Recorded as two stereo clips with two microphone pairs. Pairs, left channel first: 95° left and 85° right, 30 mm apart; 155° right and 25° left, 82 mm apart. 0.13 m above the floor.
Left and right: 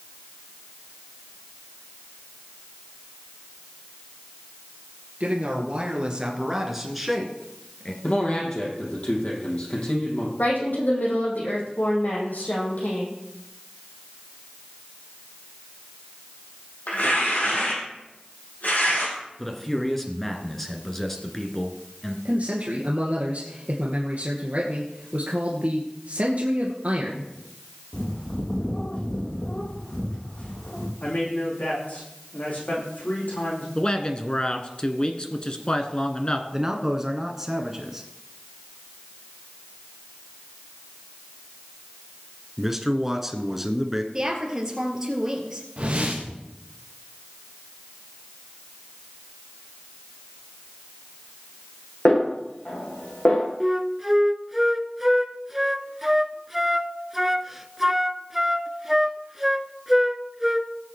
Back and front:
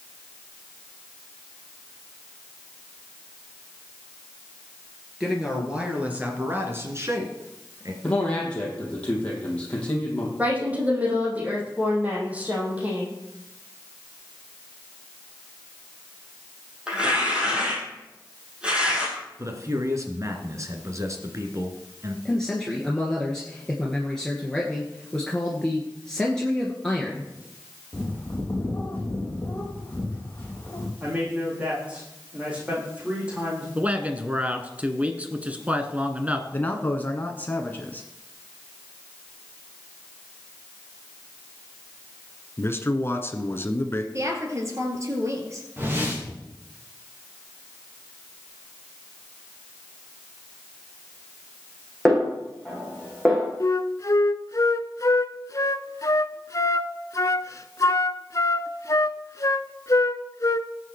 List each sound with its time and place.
5.2 s a man speaking: 60° right, 3 m; by 7.9 s 40° left, 2.5 m
8.0 s a man speaking: 135° left, 4.5 m
10.4 s a woman speaking: 100° left, 5 m
16.9 s tearing paper: 105° left, 4 m
19.4 s a man speaking: 20° left, 1.8 m
22.2 s a man speaking: 75° right, 2 m
27.9 s a bird: 140° left, 4.5 m
31.0 s a man speaking: 100° left, 8 m
33.8 s a man speaking: 80° left, 1.3 m
36.5 s a man speaking: 145° right, 1.4 m
42.6 s a man speaking: 155° right, 1.2 m
44.1 s a woman speaking: 20° right, 2.5 m
45.8 s a whoosh: 35° right, 4 m
52.0 s a snare drum: 120° left, 7.5 m
53.6 s a flute: 165° right, 0.6 m